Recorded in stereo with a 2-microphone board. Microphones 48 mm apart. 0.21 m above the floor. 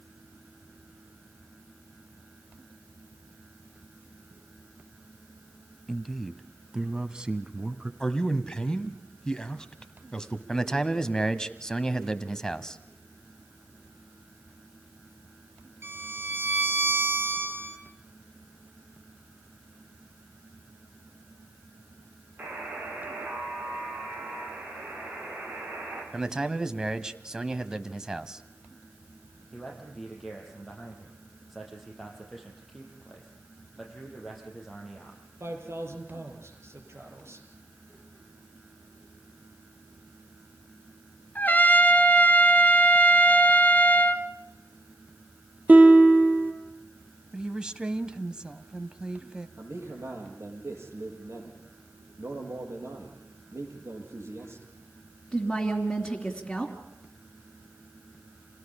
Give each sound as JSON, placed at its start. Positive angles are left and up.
{"t": 5.9, "sound": "a man speaking", "side_deg": 5, "distance_m": 1.0}
{"t": 8.0, "sound": "a man speaking", "side_deg": 15, "distance_m": 1.3}
{"t": 10.5, "sound": "a man speaking", "side_deg": 15, "distance_m": 1.0}
{"t": 15.8, "sound": "a violin", "side_deg": -55, "distance_m": 3.0}
{"t": 22.4, "sound": "a buzzer", "side_deg": -40, "distance_m": 9.0}
{"t": 26.1, "sound": "a man speaking", "side_deg": -15, "distance_m": 1.1}
{"t": 29.5, "sound": "a man speaking", "side_deg": 0, "distance_m": 6.0}
{"t": 35.4, "sound": "a man speaking", "side_deg": -70, "distance_m": 6.0}
{"t": 41.4, "sound": "a trumpet", "side_deg": 35, "distance_m": 1.4}
{"t": 45.7, "sound": "a guitar", "side_deg": -35, "distance_m": 3.5}
{"t": 47.3, "sound": "a woman speaking", "side_deg": -20, "distance_m": 1.1}
{"t": 49.6, "sound": "a man speaking", "side_deg": -75, "distance_m": 7.0}
{"t": 55.3, "sound": "a woman speaking", "side_deg": 10, "distance_m": 2.5}